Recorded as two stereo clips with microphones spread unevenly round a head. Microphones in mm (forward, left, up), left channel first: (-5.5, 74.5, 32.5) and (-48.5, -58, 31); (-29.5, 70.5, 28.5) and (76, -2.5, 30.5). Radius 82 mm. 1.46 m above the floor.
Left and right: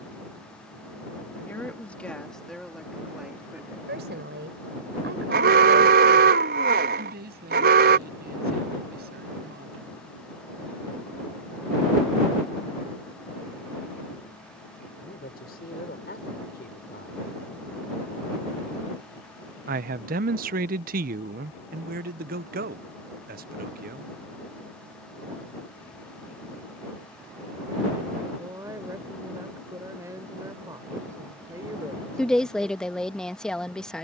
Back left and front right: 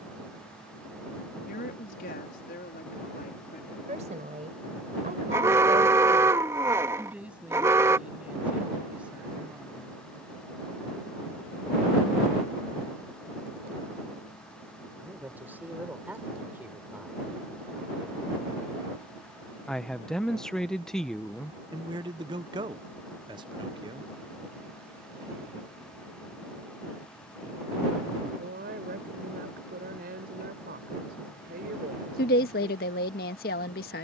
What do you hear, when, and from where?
1.5 s a woman speaking: 150° left; by 3.8 s 170° left
3.9 s a woman speaking: 85° right
5.3 s an alarm: 110° right
7.0 s a woman speaking: 120° right
15.0 s a man speaking: 40° left
19.7 s a man speaking: 130° right
21.7 s a man speaking: 95° right
28.4 s a woman speaking: 35° right
32.2 s a woman speaking: 155° left